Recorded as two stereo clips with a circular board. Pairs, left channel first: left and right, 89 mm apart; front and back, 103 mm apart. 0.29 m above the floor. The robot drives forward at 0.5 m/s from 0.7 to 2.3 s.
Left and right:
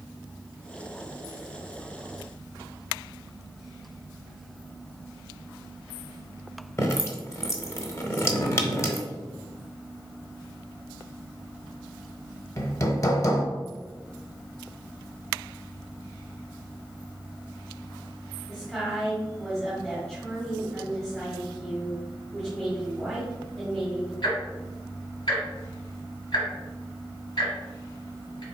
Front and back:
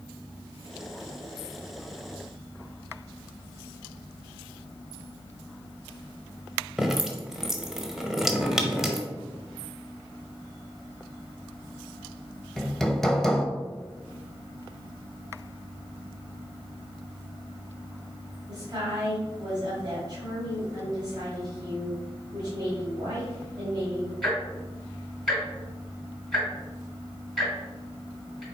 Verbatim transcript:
Sky was of that charming, undecided hue, which may be white and may be blue.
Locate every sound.
6.8 s dripping: 95° left, 0.7 m
12.6 s hammering: 85° left, 0.6 m
18.5 s a woman speaking: 170° left, 1.7 m
24.2 s ticking: 85° left, 1.7 m